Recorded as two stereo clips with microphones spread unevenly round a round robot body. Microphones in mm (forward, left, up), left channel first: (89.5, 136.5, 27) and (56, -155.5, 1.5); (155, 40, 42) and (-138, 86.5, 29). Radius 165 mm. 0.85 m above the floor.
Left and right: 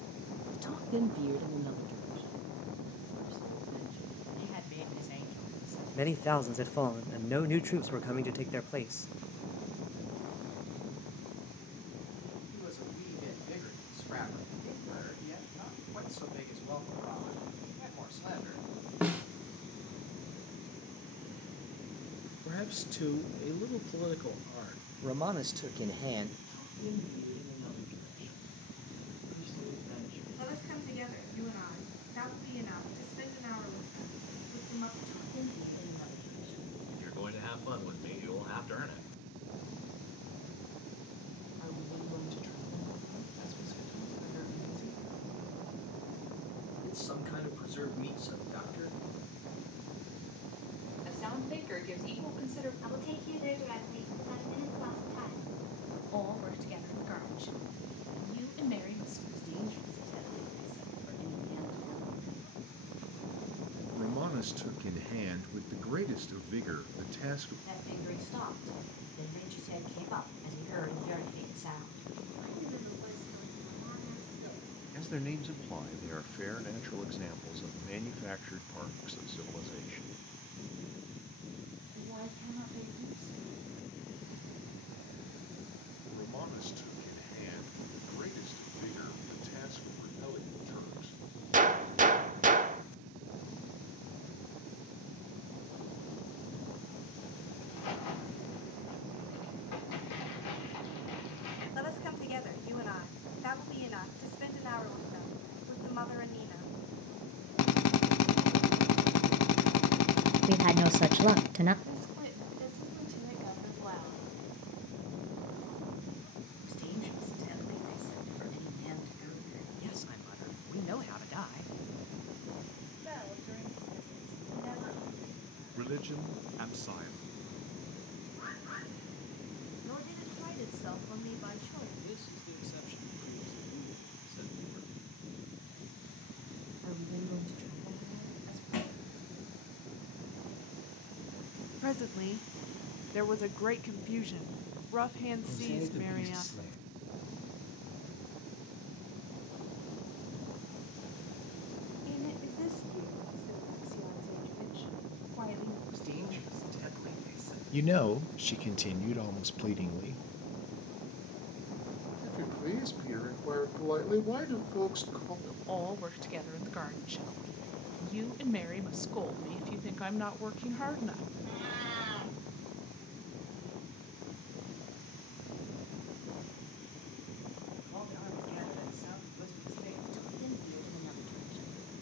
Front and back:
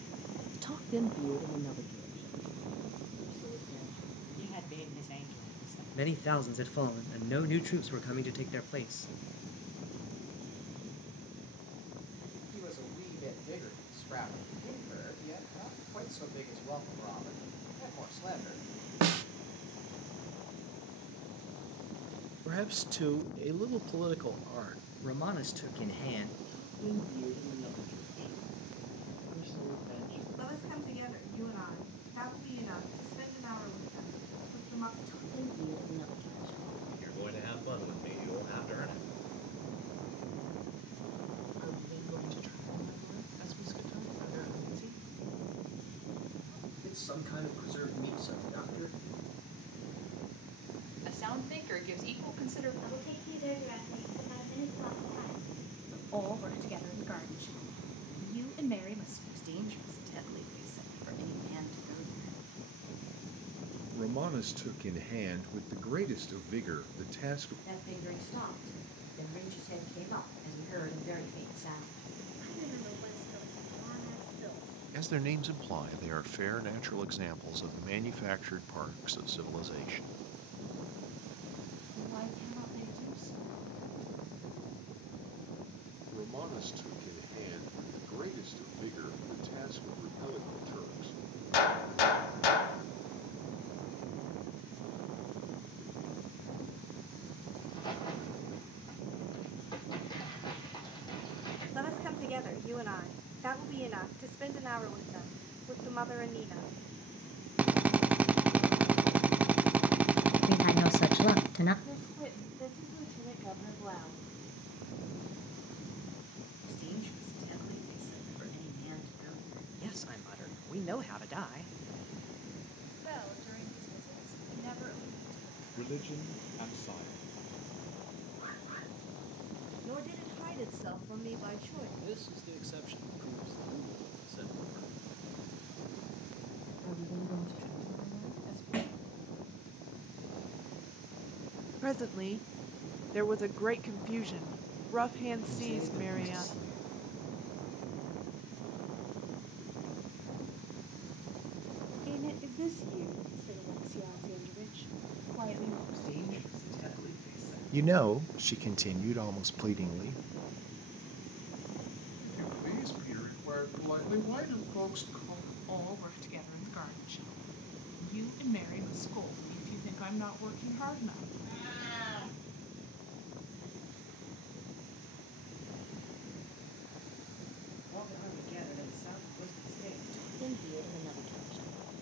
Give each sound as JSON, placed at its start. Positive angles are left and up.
{"t": 0.5, "sound": "a woman speaking", "azimuth_deg": 130, "distance_m": 0.5}
{"t": 4.4, "sound": "a man speaking", "azimuth_deg": 60, "distance_m": 2.5}
{"t": 5.9, "sound": "a man speaking", "azimuth_deg": 0, "distance_m": 0.6}
{"t": 12.5, "sound": "a man speaking", "azimuth_deg": 65, "distance_m": 7.0}
{"t": 19.0, "sound": "a snare drum", "azimuth_deg": 175, "distance_m": 1.0}
{"t": 22.4, "sound": "a man speaking", "azimuth_deg": 140, "distance_m": 1.0}
{"t": 25.0, "sound": "a man speaking", "azimuth_deg": -35, "distance_m": 0.9}
{"t": 26.4, "sound": "a woman speaking", "azimuth_deg": 55, "distance_m": 6.5}
{"t": 30.4, "sound": "a woman speaking", "azimuth_deg": 30, "distance_m": 8.0}
{"t": 35.0, "sound": "a woman speaking", "azimuth_deg": 70, "distance_m": 8.5}
{"t": 36.9, "sound": "a man speaking", "azimuth_deg": 50, "distance_m": 3.0}
{"t": 41.6, "sound": "a woman speaking", "azimuth_deg": 130, "distance_m": 3.0}
{"t": 46.8, "sound": "a man speaking", "azimuth_deg": 65, "distance_m": 9.5}
{"t": 51.0, "sound": "a woman speaking", "azimuth_deg": 175, "distance_m": 3.0}
{"t": 52.8, "sound": "a woman speaking", "azimuth_deg": 45, "distance_m": 3.5}
{"t": 55.9, "sound": "a woman speaking", "azimuth_deg": 75, "distance_m": 1.8}
{"t": 59.3, "sound": "a woman speaking", "azimuth_deg": 165, "distance_m": 1.7}
{"t": 63.9, "sound": "a man speaking", "azimuth_deg": -135, "distance_m": 0.7}
{"t": 67.7, "sound": "a woman speaking", "azimuth_deg": 50, "distance_m": 8.5}
{"t": 72.4, "sound": "a woman speaking", "azimuth_deg": -135, "distance_m": 2.5}
{"t": 74.9, "sound": "a man speaking", "azimuth_deg": 175, "distance_m": 0.5}
{"t": 81.9, "sound": "a woman speaking", "azimuth_deg": -155, "distance_m": 2.5}
{"t": 86.1, "sound": "a man speaking", "azimuth_deg": 95, "distance_m": 2.0}
{"t": 91.5, "sound": "a gunshot", "azimuth_deg": -30, "distance_m": 0.9}
{"t": 97.6, "sound": "a crack", "azimuth_deg": 65, "distance_m": 9.0}
{"t": 101.8, "sound": "a woman speaking", "azimuth_deg": 85, "distance_m": 2.5}
{"t": 107.6, "sound": "a drill", "azimuth_deg": 90, "distance_m": 0.6}
{"t": 110.5, "sound": "a woman speaking", "azimuth_deg": -55, "distance_m": 0.8}
{"t": 111.8, "sound": "a woman speaking", "azimuth_deg": -95, "distance_m": 2.5}
{"t": 116.6, "sound": "a woman speaking", "azimuth_deg": 30, "distance_m": 8.0}
{"t": 119.8, "sound": "a man speaking", "azimuth_deg": 80, "distance_m": 1.1}
{"t": 122.8, "sound": "a woman speaking", "azimuth_deg": 180, "distance_m": 4.0}
{"t": 125.8, "sound": "a man speaking", "azimuth_deg": -80, "distance_m": 0.8}
{"t": 128.4, "sound": "a bird", "azimuth_deg": 60, "distance_m": 7.0}
{"t": 129.8, "sound": "a woman speaking", "azimuth_deg": 110, "distance_m": 1.6}
{"t": 132.0, "sound": "a man speaking", "azimuth_deg": 130, "distance_m": 1.1}
{"t": 136.8, "sound": "a woman speaking", "azimuth_deg": -95, "distance_m": 4.5}
{"t": 138.7, "sound": "a thud", "azimuth_deg": 75, "distance_m": 5.0}
{"t": 141.8, "sound": "a woman speaking", "azimuth_deg": 80, "distance_m": 0.8}
{"t": 145.4, "sound": "a man speaking", "azimuth_deg": 40, "distance_m": 5.0}
{"t": 152.1, "sound": "a woman speaking", "azimuth_deg": 105, "distance_m": 2.5}
{"t": 155.9, "sound": "a woman speaking", "azimuth_deg": -75, "distance_m": 3.5}
{"t": 157.7, "sound": "a man speaking", "azimuth_deg": 115, "distance_m": 0.6}
{"t": 162.2, "sound": "a man speaking", "azimuth_deg": 5, "distance_m": 2.5}
{"t": 165.4, "sound": "a woman speaking", "azimuth_deg": -5, "distance_m": 1.4}
{"t": 171.4, "sound": "a cat meowing", "azimuth_deg": -75, "distance_m": 4.5}
{"t": 177.8, "sound": "a man speaking", "azimuth_deg": 55, "distance_m": 7.5}
{"t": 180.1, "sound": "a woman speaking", "azimuth_deg": 105, "distance_m": 1.3}